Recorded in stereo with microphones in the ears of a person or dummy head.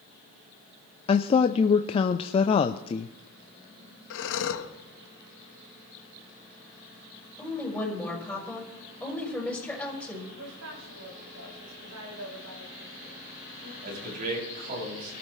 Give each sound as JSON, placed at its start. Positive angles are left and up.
{"t": 1.1, "sound": "a woman speaking", "side_deg": 35, "distance_m": 0.5}
{"t": 4.1, "sound": "breathing", "side_deg": 80, "distance_m": 1.4}
{"t": 7.4, "sound": "a woman speaking", "side_deg": 10, "distance_m": 6.0}
{"t": 10.3, "sound": "a woman speaking", "side_deg": -85, "distance_m": 6.0}
{"t": 13.8, "sound": "a man speaking", "side_deg": -45, "distance_m": 6.0}